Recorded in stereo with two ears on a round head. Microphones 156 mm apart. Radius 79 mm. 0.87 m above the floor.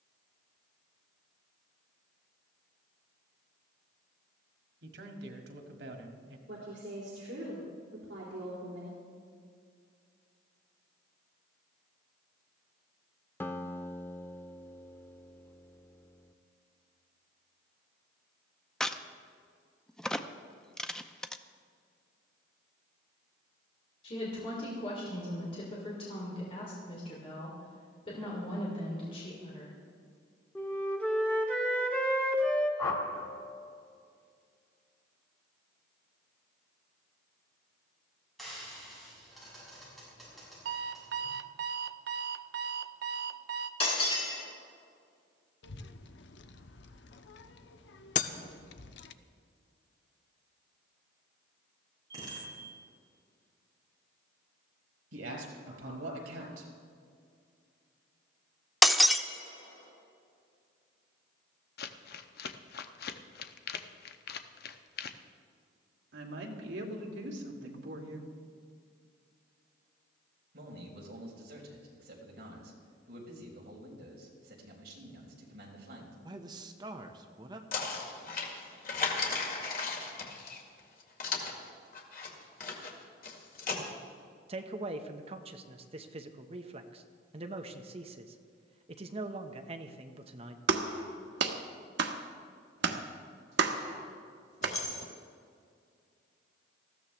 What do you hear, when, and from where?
4.8 s a man speaking: 70° right (ahead or behind), 1.9 m
6.5 s a woman speaking: 65° right (ahead or behind), 3 m
13.4 s a guitar: 10° left (ahead or behind), 0.6 m
18.8 s a crack: 5° left (ahead or behind), 0.6 m
24.0 s a woman speaking: 30° left (ahead or behind), 2.5 m
30.6 s a flute: 10° left (ahead or behind), 1.4 m
32.8 s a whoosh: 25° left (ahead or behind), 1.8 m
38.4 s frying: centre (ahead or behind), 6.5 m
40.6 s an alarm clock: 60° right (ahead or behind), 0.6 m
43.8 s breaking glass: 35° left (ahead or behind), 3.5 m
45.6 s a child speaking: 70° left (ahead or behind), 0.8 m
48.1 s breaking glass: 45° left (ahead or behind), 0.6 m
52.1 s a bicycle bell: 25° right (ahead or behind), 5.5 m
55.1 s a man speaking: 80° right, 4.5 m
58.8 s breaking glass: centre (ahead or behind), 0.7 m
61.8 s crumpling: 60° left (ahead or behind), 0.7 m
66.1 s a woman speaking: 70° right (ahead or behind), 2.5 m
70.5 s a man speaking: 55° right (ahead or behind), 3.5 m
76.2 s a man speaking: 25° right (ahead or behind), 0.9 m
77.7 s knocking: 55° left (ahead or behind), 2 m
84.5 s a man speaking: 35° right (ahead or behind), 0.9 m
90.7 s a clap: 70° right (ahead or behind), 1.1 m
94.6 s keys jangling: 45° left (ahead or behind), 2.5 m